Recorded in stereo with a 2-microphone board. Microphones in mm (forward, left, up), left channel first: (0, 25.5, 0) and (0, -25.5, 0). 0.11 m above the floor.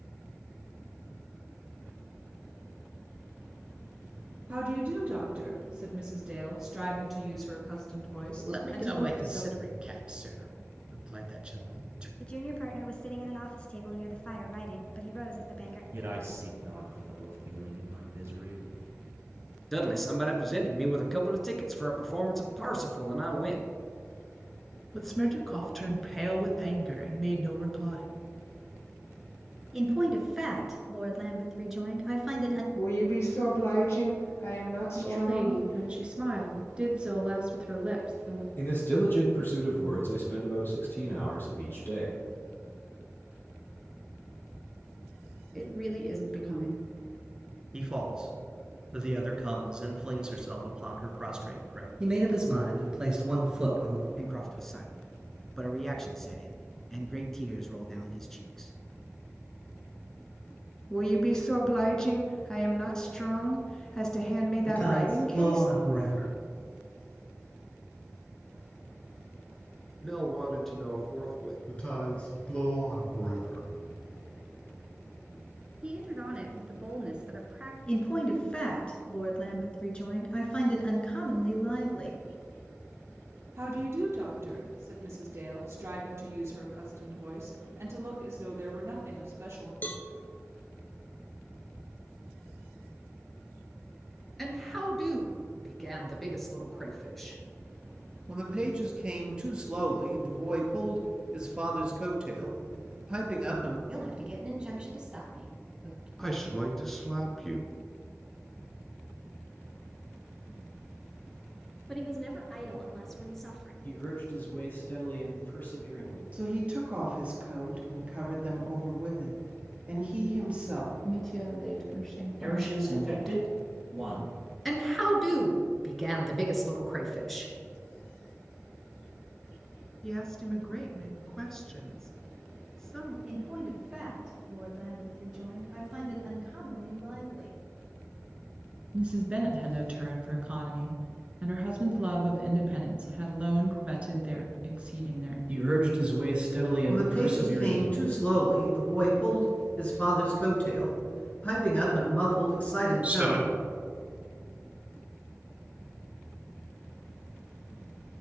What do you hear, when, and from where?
4.5 s a woman speaking: 30° right (ahead or behind), 2 m; by 9.4 s 35° left (ahead or behind), 1.8 m
8.4 s a man speaking: 20° right (ahead or behind), 1.1 m
12.2 s a woman speaking: 20° left (ahead or behind), 1.1 m
15.9 s a man speaking: 55° right (ahead or behind), 2.0 m
19.7 s a man speaking: 5° left (ahead or behind), 1.1 m
24.9 s a woman speaking: centre (ahead or behind), 1.4 m
29.7 s a woman speaking: 5° right (ahead or behind), 1.3 m
32.8 s a woman speaking: 55° left (ahead or behind), 2.5 m
35.0 s a woman speaking: 20° right (ahead or behind), 1.6 m
38.6 s a man speaking: 45° left (ahead or behind), 3.5 m
45.5 s a woman speaking: centre (ahead or behind), 2 m
47.7 s a man speaking: 15° right (ahead or behind), 1.3 m
52.0 s a man speaking: 15° right (ahead or behind), 1.4 m
54.2 s a man speaking: 5° left (ahead or behind), 1.1 m
60.9 s a woman speaking: 10° left (ahead or behind), 1.2 m
64.7 s a man speaking: 35° left (ahead or behind), 1.7 m
70.0 s a man speaking: 5° left (ahead or behind), 1.4 m
71.7 s a man speaking: 25° left (ahead or behind), 1.8 m
75.8 s a woman speaking: 20° right (ahead or behind), 1.1 m
77.9 s a woman speaking: 20° left (ahead or behind), 1.2 m
83.6 s a woman speaking: 50° right (ahead or behind), 1.7 m
89.8 s a cowbell: 40° left (ahead or behind), 1.0 m
94.4 s a woman speaking: centre (ahead or behind), 1.6 m
98.3 s a man speaking: 15° right (ahead or behind), 1.7 m
103.9 s a woman speaking: 10° right (ahead or behind), 3 m
106.2 s a man speaking: 5° left (ahead or behind), 1.2 m
111.9 s a woman speaking: 5° left (ahead or behind), 1.7 m
113.8 s a man speaking: 40° left (ahead or behind), 2.5 m
116.3 s a woman speaking: 30° right (ahead or behind), 2.5 m
121.0 s a woman speaking: 10° left (ahead or behind), 2.5 m
122.4 s a man speaking: centre (ahead or behind), 3 m
124.7 s a woman speaking: 5° left (ahead or behind), 1.7 m
130.0 s a woman speaking: 10° left (ahead or behind), 1.2 m
133.2 s a woman speaking: 15° right (ahead or behind), 2.5 m
138.9 s a woman speaking: 25° right (ahead or behind), 1.4 m
145.5 s a man speaking: 25° right (ahead or behind), 1.9 m
146.9 s a man speaking: 25° left (ahead or behind), 1.8 m
153.0 s a man speaking: 25° right (ahead or behind), 1.5 m